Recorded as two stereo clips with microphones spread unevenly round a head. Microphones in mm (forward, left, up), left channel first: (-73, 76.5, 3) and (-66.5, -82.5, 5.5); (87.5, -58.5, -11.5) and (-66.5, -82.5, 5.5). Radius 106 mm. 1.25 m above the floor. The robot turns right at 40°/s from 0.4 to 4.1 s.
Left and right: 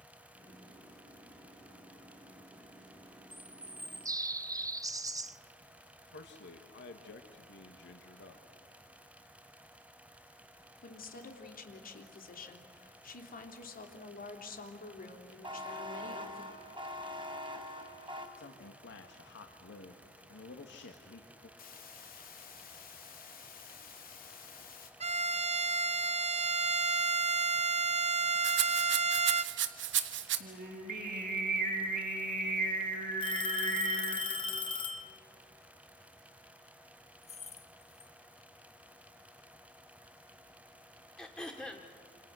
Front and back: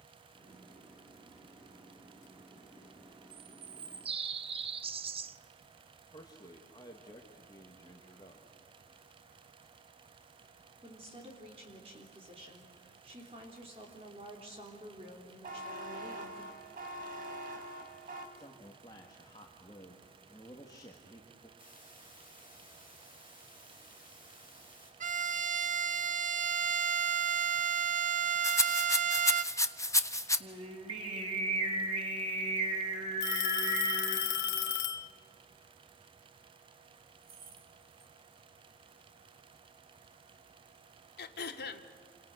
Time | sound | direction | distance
3.3 | a bird | straight behind | 0.9 m
6.1 | a man speaking | 80° left | 1.8 m
10.8 | a woman speaking | 120° left | 3.5 m
15.4 | a buzzer | 145° right | 3.5 m
18.4 | a man speaking | 80° left | 1.7 m
21.6 | a hiss | 120° left | 3 m
25.0 | a violin | 135° right | 0.9 m
28.4 | a rattle | 65° right | 1.3 m
30.4 | singing | 115° right | 6 m
33.2 | a phone ringing | 25° left | 1.0 m
37.2 | keys jangling | 140° left | 1.5 m
41.2 | throat clearing | 5° left | 1.5 m